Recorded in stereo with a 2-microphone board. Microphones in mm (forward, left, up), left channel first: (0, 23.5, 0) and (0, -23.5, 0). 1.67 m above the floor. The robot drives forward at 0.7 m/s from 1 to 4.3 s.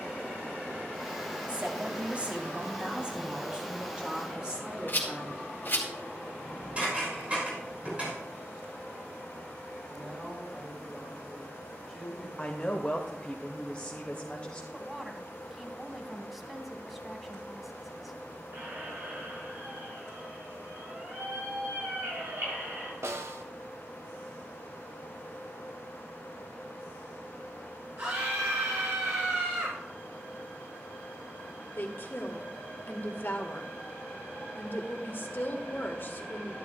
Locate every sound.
1.5 s a woman speaking: 35° right (ahead or behind), 1.8 m; by 5.5 s 20° right (ahead or behind), 3.5 m
4.9 s a rattle: 45° left (ahead or behind), 2 m
6.4 s dishes clattering: 25° right (ahead or behind), 5 m
9.8 s a man speaking: 5° right (ahead or behind), 6 m
12.4 s a woman speaking: 25° left (ahead or behind), 0.9 m
14.7 s a woman speaking: centre (ahead or behind), 1.5 m
18.5 s a squeak: 50° right (ahead or behind), 6.5 m
23.0 s a snare drum: 75° right (ahead or behind), 0.9 m
28.0 s a scream: 55° right (ahead or behind), 3 m
31.8 s a woman speaking: 50° left (ahead or behind), 1.3 m